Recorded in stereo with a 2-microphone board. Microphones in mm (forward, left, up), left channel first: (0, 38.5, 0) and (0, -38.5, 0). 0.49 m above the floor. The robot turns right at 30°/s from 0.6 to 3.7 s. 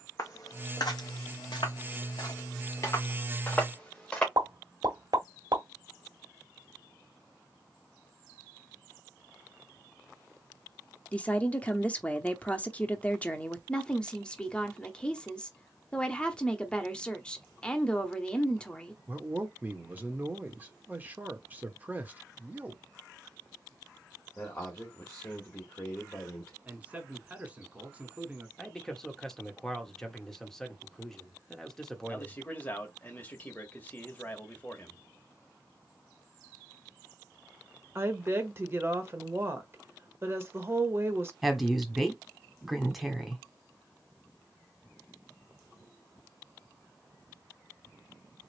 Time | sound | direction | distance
0.2 | footsteps | 45° left (ahead or behind) | 1.1 m
4.4 | a pop | 60° right (ahead or behind) | 1.3 m
11.1 | a woman speaking | 20° left (ahead or behind) | 0.7 m
13.7 | a woman speaking | 15° left (ahead or behind) | 0.8 m
19.1 | a man speaking | 20° right (ahead or behind) | 1.0 m
24.4 | a man speaking | 25° left (ahead or behind) | 1.8 m
26.6 | a man speaking | 20° right (ahead or behind) | 1.5 m
28.6 | a man speaking | 5° left (ahead or behind) | 1.1 m
32.1 | a man speaking | 20° left (ahead or behind) | 1.7 m
38.0 | a woman speaking | 35° right (ahead or behind) | 1.3 m
41.4 | a woman speaking | centre (ahead or behind) | 0.9 m